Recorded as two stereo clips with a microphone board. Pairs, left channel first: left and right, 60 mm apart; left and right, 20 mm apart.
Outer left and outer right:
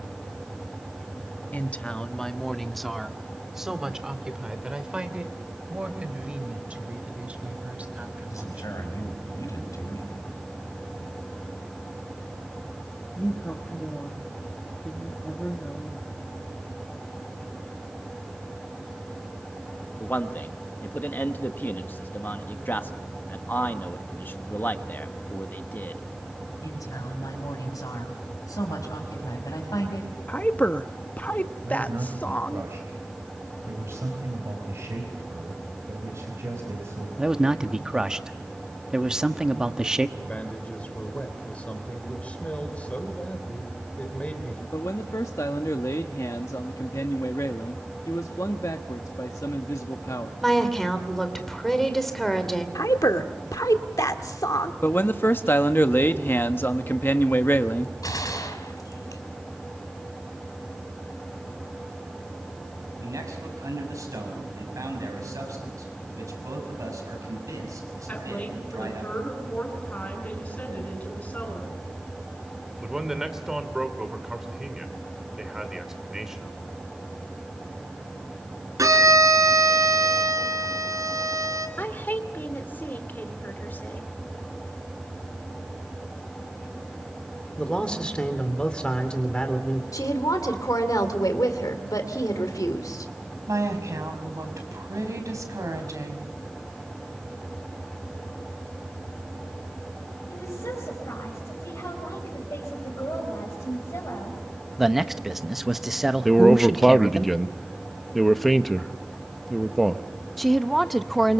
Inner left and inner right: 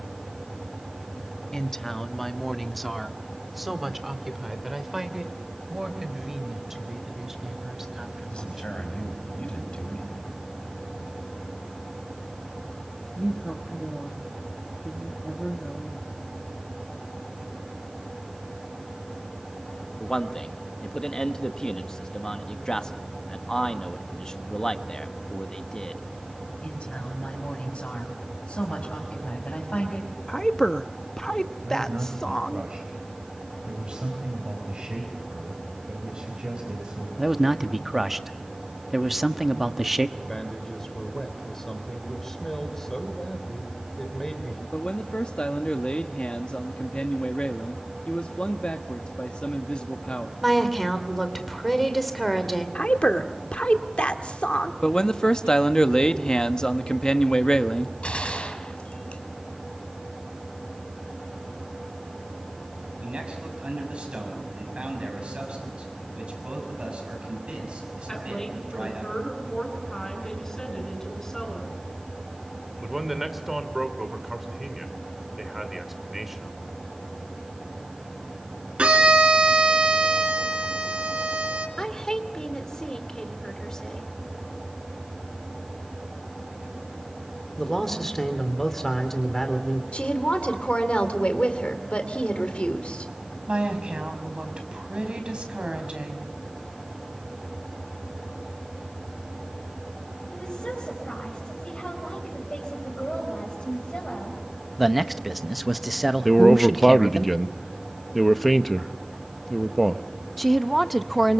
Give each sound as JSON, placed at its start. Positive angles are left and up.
{"t": 1.5, "sound": "a woman speaking", "side_deg": 30, "distance_m": 0.8}
{"t": 8.3, "sound": "a man speaking", "side_deg": 60, "distance_m": 6.0}
{"t": 13.2, "sound": "a woman speaking", "side_deg": 20, "distance_m": 1.7}
{"t": 20.0, "sound": "a man speaking", "side_deg": 35, "distance_m": 1.3}
{"t": 26.6, "sound": "a woman speaking", "side_deg": 70, "distance_m": 4.0}
{"t": 30.3, "sound": "a woman speaking", "side_deg": 25, "distance_m": 0.7}
{"t": 31.6, "sound": "a man speaking", "side_deg": -50, "distance_m": 3.5}
{"t": 37.2, "sound": "a man speaking", "side_deg": -10, "distance_m": 1.2}
{"t": 40.2, "sound": "a man speaking", "side_deg": 20, "distance_m": 2.5}
{"t": 44.7, "sound": "a man speaking", "side_deg": 60, "distance_m": 1.0}
{"t": 50.4, "sound": "a woman speaking", "side_deg": 5, "distance_m": 2.5}
{"t": 52.8, "sound": "a woman speaking", "side_deg": 70, "distance_m": 1.7}
{"t": 54.8, "sound": "a man speaking", "side_deg": 35, "distance_m": 1.1}
{"t": 58.0, "sound": "a gunshot", "side_deg": 80, "distance_m": 2.0}
{"t": 63.0, "sound": "a man speaking", "side_deg": -65, "distance_m": 7.0}
{"t": 68.1, "sound": "a woman speaking", "side_deg": 20, "distance_m": 8.0}
{"t": 72.8, "sound": "a man speaking", "side_deg": -10, "distance_m": 2.5}
{"t": 78.8, "sound": "a violin", "side_deg": -65, "distance_m": 2.5}
{"t": 81.8, "sound": "a woman speaking", "side_deg": 30, "distance_m": 3.0}
{"t": 87.6, "sound": "a man speaking", "side_deg": 15, "distance_m": 3.0}
{"t": 89.9, "sound": "a woman speaking", "side_deg": 75, "distance_m": 2.5}
{"t": 93.5, "sound": "a woman speaking", "side_deg": -60, "distance_m": 4.5}
{"t": 100.3, "sound": "a woman speaking", "side_deg": 55, "distance_m": 5.0}
{"t": 104.8, "sound": "a man speaking", "side_deg": -5, "distance_m": 0.9}
{"t": 106.2, "sound": "a man speaking", "side_deg": 0, "distance_m": 0.8}
{"t": 110.4, "sound": "a woman speaking", "side_deg": 0, "distance_m": 0.6}